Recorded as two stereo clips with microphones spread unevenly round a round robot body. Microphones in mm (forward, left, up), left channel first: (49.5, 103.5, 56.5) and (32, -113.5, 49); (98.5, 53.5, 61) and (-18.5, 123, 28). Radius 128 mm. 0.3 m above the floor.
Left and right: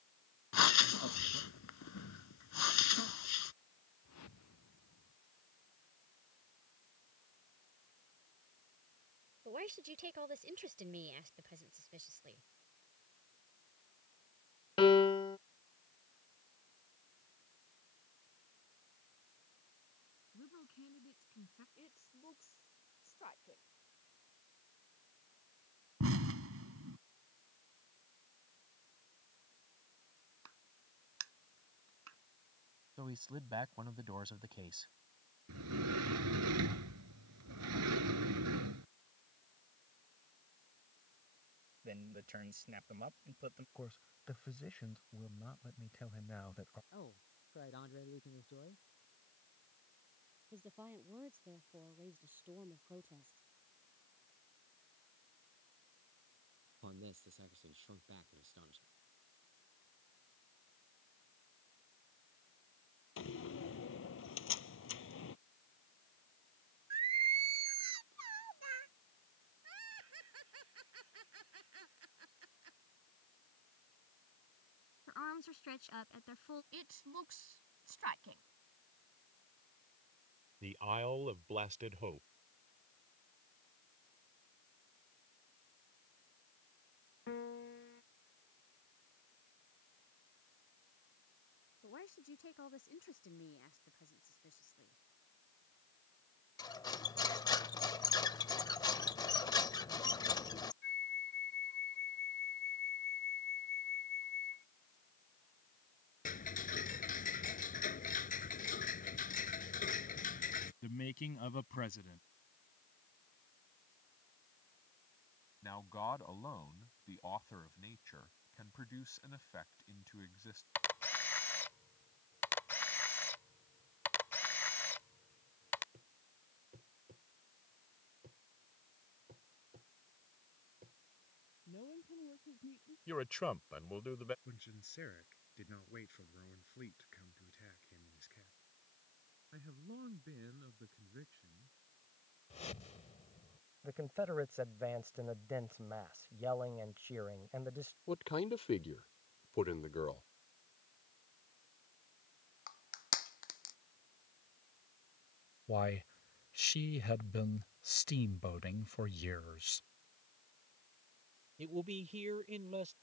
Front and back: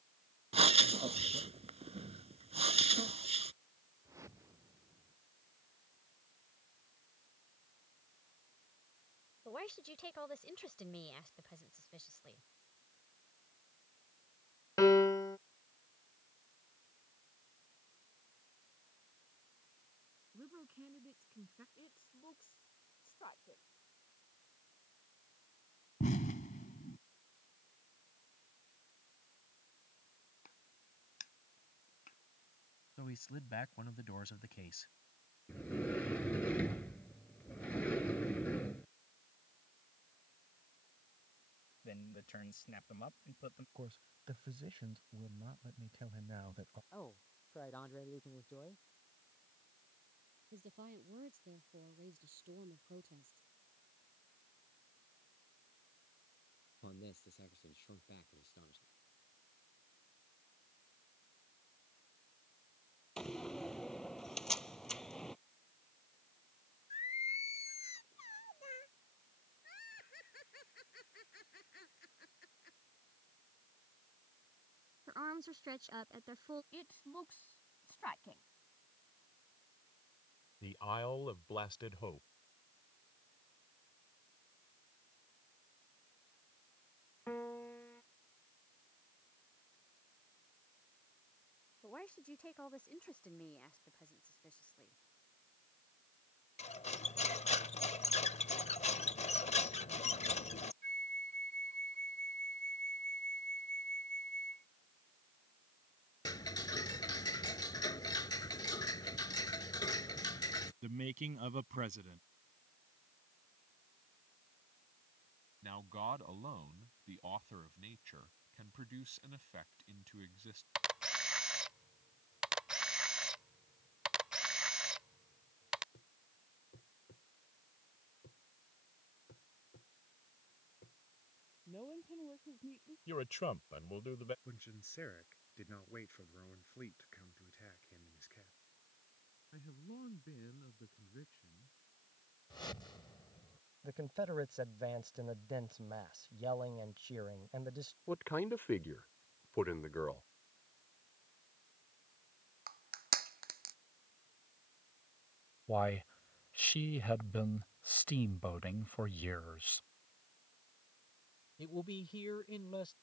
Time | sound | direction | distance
0.5 | breathing | 100° left | ?
4.0 | a whoosh | 80° left | ?
9.4 | a woman speaking | 125° right | ?
14.8 | a piano | 40° left | ?
20.3 | a woman speaking | 70° left | ?
21.8 | a woman speaking | 20° left | ?
26.0 | an explosion | 80° right | ?
30.4 | a crack | 80° right | ?
33.0 | a man speaking | 30° right | ?
35.5 | a sliding door | 115° right | ?
41.8 | a man speaking | 55° right | ?
43.8 | a man speaking | 170° left | ?
46.9 | a man speaking | 50° left | ?
50.5 | a woman speaking | 175° right | ?
56.8 | a man speaking | 65° right | ?
63.2 | a door slam | 55° left | ?
66.9 | singing | 95° right | ?
69.6 | laughter | 75° right | ?
75.1 | a woman speaking | 90° left | ?
76.7 | a woman speaking | 115° right | ?
80.6 | a man speaking | 85° right | ?
87.3 | a piano | 45° left | ?
91.8 | a woman speaking | 50° left | ?
96.6 | cutlery clinking | 15° left | ?
100.8 | a flute | 135° left | ?
106.2 | ticking | 30° left | ?
110.8 | a man speaking | 140° left | ?
115.6 | a man speaking | 165° left | ?
120.8 | a camera shutter | 155° left | ?
125.9 | a thud | 40° right | ?
131.7 | a woman speaking | 55° left | ?
133.1 | a man speaking | straight ahead | ?
134.4 | a man speaking | 45° left | ?
139.5 | a man speaking | 55° right | ?
142.5 | a whoosh | 35° left | ?
143.8 | a man speaking | 170° right | ?
148.1 | a man speaking | 55° left | ?
152.7 | crushing | 145° left | ?
155.7 | a man speaking | 55° left | ?
161.6 | a man speaking | 85° right | ?